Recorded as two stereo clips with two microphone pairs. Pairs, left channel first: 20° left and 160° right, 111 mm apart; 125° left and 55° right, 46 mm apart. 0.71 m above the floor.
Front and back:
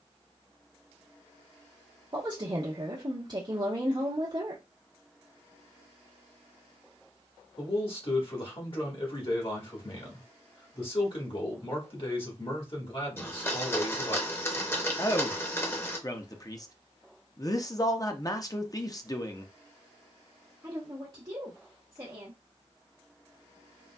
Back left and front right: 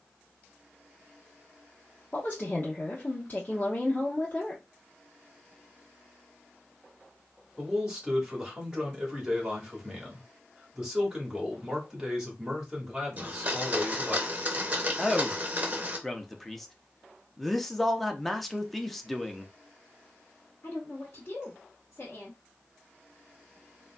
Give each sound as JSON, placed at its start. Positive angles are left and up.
{"t": 2.1, "sound": "a woman speaking", "azimuth_deg": 165, "distance_m": 0.9}
{"t": 7.6, "sound": "a man speaking", "azimuth_deg": 15, "distance_m": 1.4}
{"t": 13.2, "sound": "a blender", "azimuth_deg": -35, "distance_m": 0.7}
{"t": 15.0, "sound": "a man speaking", "azimuth_deg": 35, "distance_m": 0.5}
{"t": 20.6, "sound": "a woman speaking", "azimuth_deg": 150, "distance_m": 1.0}